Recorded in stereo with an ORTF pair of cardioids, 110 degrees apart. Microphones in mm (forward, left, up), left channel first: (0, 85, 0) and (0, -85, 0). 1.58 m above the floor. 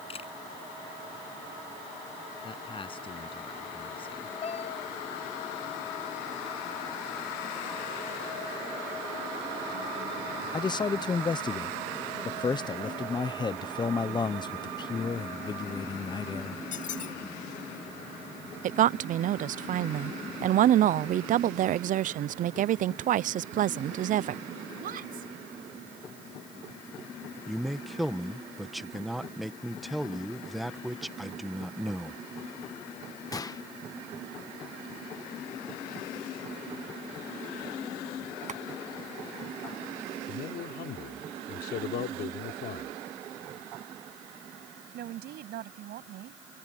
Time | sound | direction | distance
0.1 | a camera shutter | 35° left | ?
2.4 | a man speaking | 30° left | ?
4.4 | a cat meowing | 35° left | ?
10.5 | a man speaking | 25° left | ?
16.7 | a squeak | 55° left | ?
18.6 | a woman speaking | 50° right | ?
24.8 | a woman speaking | 60° right | ?
27.5 | a man speaking | straight ahead | ?
33.3 | a gunshot | 20° left | ?
38.5 | boiling | 45° right | ?
40.3 | a man speaking | 70° left | ?
44.9 | a woman speaking | 70° right | ?